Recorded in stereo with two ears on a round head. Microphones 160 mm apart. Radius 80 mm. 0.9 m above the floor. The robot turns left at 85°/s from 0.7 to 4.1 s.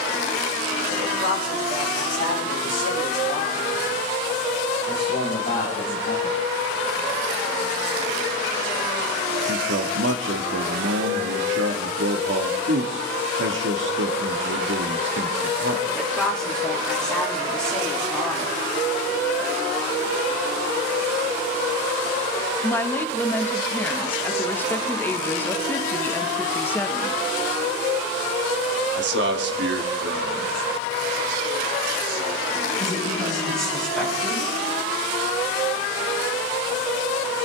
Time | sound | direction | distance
0.9 | a woman speaking | 105° right | 6.5 m
4.9 | a man speaking | 55° left (ahead or behind) | 5 m
9.5 | a man speaking | 75° right (ahead or behind) | 1.5 m
15.9 | a woman speaking | 5° left (ahead or behind) | 2 m
22.6 | a woman speaking | 10° left (ahead or behind) | 1.2 m
28.9 | a man speaking | 65° right (ahead or behind) | 2.5 m
32.8 | a woman speaking | 5° left (ahead or behind) | 8.5 m